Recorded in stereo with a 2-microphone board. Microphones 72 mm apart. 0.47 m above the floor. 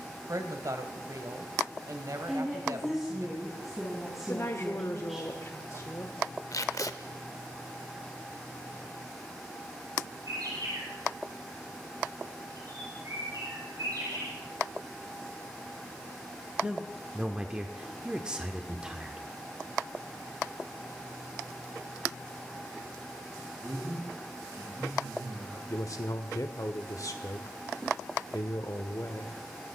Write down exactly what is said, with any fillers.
Brenda thought it was real and never and have to is this new? So that's the nice orders roll. No, no, my dear. You're excited and tired. You must now get out of the stroke. Then you're all wet.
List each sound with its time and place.
0.3 s a woman speaking: 50° right (ahead or behind), 2 m
2.3 s a woman speaking: centre (ahead or behind), 3.5 m
4.3 s a woman speaking: 40° left (ahead or behind), 1.3 m
6.5 s tape being pulled: 50° left (ahead or behind), 0.8 m
10.3 s a bird: 65° right (ahead or behind), 9 m
16.6 s a man speaking: 15° right (ahead or behind), 1.3 m
23.6 s a man speaking: 55° right (ahead or behind), 7.5 m
25.7 s a man speaking: 50° left (ahead or behind), 1.3 m